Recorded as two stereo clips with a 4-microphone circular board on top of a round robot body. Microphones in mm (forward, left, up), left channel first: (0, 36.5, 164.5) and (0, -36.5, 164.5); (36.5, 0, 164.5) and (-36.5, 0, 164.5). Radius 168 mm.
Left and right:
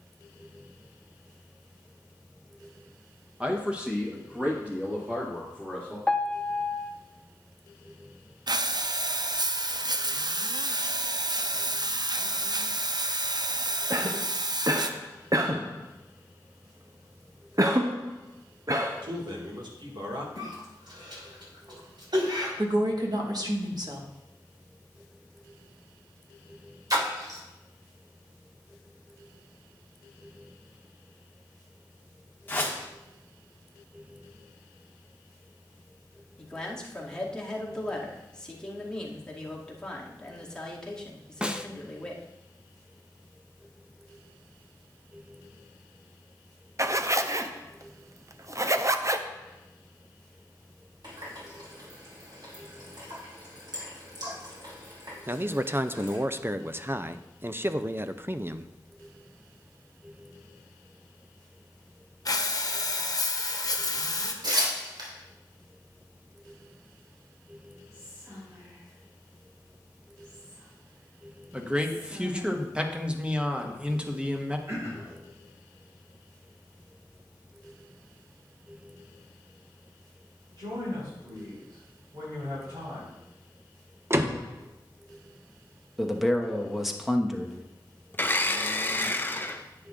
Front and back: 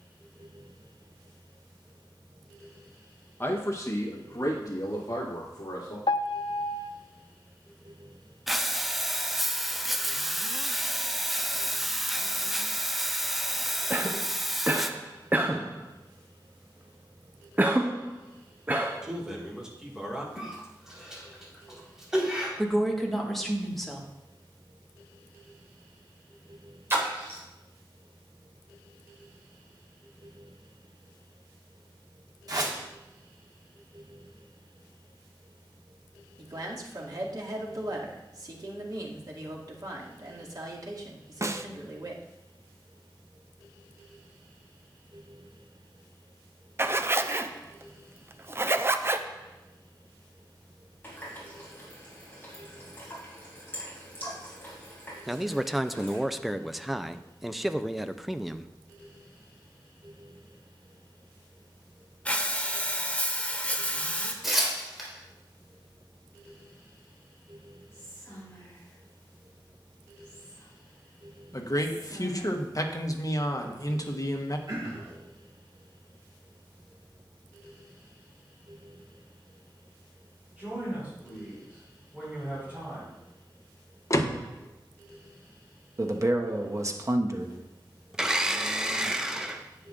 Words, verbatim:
I foresee a great deal of hard work for us all. Till then, we must keep our eye. Grigori could not restrain himself. He glanced from head to head of the letter, seeking the means that he hoped to find, and the salutation he said tenderly with. Now these were times when the war spirit was high, and chivalry at a premium. A great future beckons me on into the immense. Join us, please, when you have time. The burial was plundered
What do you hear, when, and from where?
3.4 s a man speaking: 30° right, 1.1 m; by 6.0 s 20° right, 2.5 m
6.1 s a piano: 10° left, 0.5 m
8.5 s breathing: 90° right, 0.6 m
13.9 s a cough: 115° right, 0.8 m
19.0 s a man speaking: 100° right, 2 m
20.4 s a cough: 95° right, 4 m
22.6 s a woman speaking: 85° right, 1.7 m
26.9 s a splash: 125° right, 4 m
32.5 s a whoosh: 150° left, 1.7 m
36.4 s a man speaking: 165° left, 2 m
41.4 s a snare drum: 160° right, 0.8 m
46.8 s a zipper: 130° right, 0.7 m
51.0 s a running tap: 65° right, 3 m
55.3 s a man speaking: 90° right, 0.6 m
62.2 s breathing: 70° left, 1.2 m
64.4 s tearing paper: 90° right, 3.5 m
67.9 s whispering: 55° right, 2.5 m
71.5 s a man speaking: 20° right, 1.2 m
74.7 s throat clearing: 145° right, 2 m
80.6 s a man speaking: 110° right, 5 m
84.1 s a door slam: 40° right, 1.3 m
86.0 s a man speaking: 175° right, 1.3 m
88.1 s a blender: 110° left, 0.9 m